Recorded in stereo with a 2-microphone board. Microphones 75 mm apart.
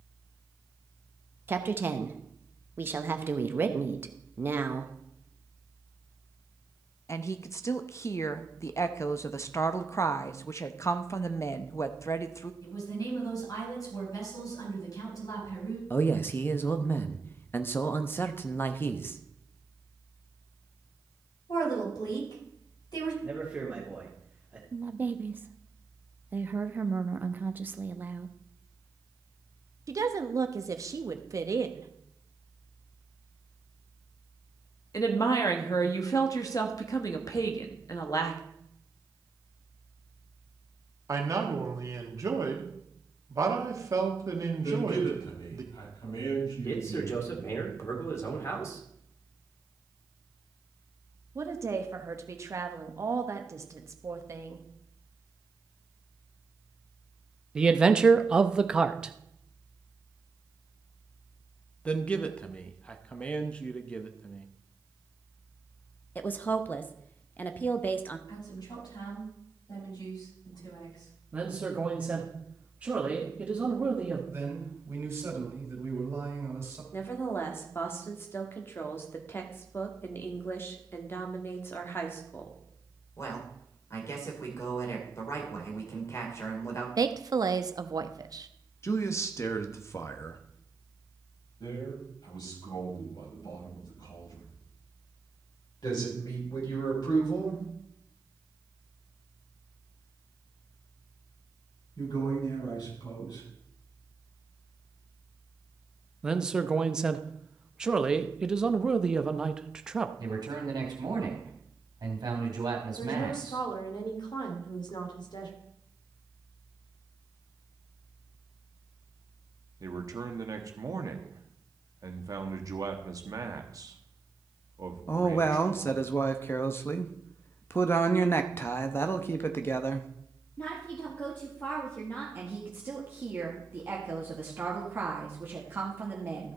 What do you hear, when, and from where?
1.5 s a woman speaking: 30° right (ahead or behind), 0.8 m
7.1 s a woman speaking: 40° left (ahead or behind), 0.6 m
12.6 s a woman speaking: 50° left (ahead or behind), 4.5 m
15.9 s a man speaking: 30° left (ahead or behind), 0.7 m
21.5 s a woman speaking: 70° left (ahead or behind), 4.5 m
23.2 s a man speaking: 20° right (ahead or behind), 2 m
24.7 s a woman speaking: 25° right (ahead or behind), 0.7 m
29.9 s a woman speaking: 45° right (ahead or behind), 0.8 m
34.9 s a woman speaking: 50° left (ahead or behind), 1.1 m
41.1 s a man speaking: 45° right (ahead or behind), 1.5 m
44.6 s a man speaking: 75° left (ahead or behind), 6.5 m
46.6 s a man speaking: 40° left (ahead or behind), 2.0 m
51.4 s a woman speaking: 40° right (ahead or behind), 1.0 m
57.5 s a man speaking: 10° right (ahead or behind), 0.6 m
61.9 s a man speaking: 15° left (ahead or behind), 0.8 m
66.2 s a woman speaking: 25° left (ahead or behind), 0.7 m
68.3 s a woman speaking: 75° left (ahead or behind), 6.5 m
71.3 s a man speaking: 20° right (ahead or behind), 1.4 m
74.3 s a man speaking: 35° right (ahead or behind), 3 m
76.9 s a woman speaking: 30° left (ahead or behind), 1.5 m
83.2 s a man speaking: 40° left (ahead or behind), 2.5 m
87.0 s a woman speaking: 55° right (ahead or behind), 0.7 m
88.8 s a man speaking: 40° left (ahead or behind), 1.0 m
91.6 s a man speaking: 80° left, 6 m
95.8 s a man speaking: 65° left (ahead or behind), 3.5 m
102.0 s a man speaking: 80° left, 6.5 m
106.2 s a man speaking: 10° right (ahead or behind), 0.6 m
110.2 s a man speaking: 65° right (ahead or behind), 2 m
113.0 s a woman speaking: 75° left (ahead or behind), 1.8 m
119.8 s a man speaking: 50° right (ahead or behind), 1.1 m
125.1 s a man speaking: 30° left (ahead or behind), 0.6 m
130.6 s a woman speaking: 25° left (ahead or behind), 1.5 m
132.3 s a woman speaking: 30° right (ahead or behind), 1.6 m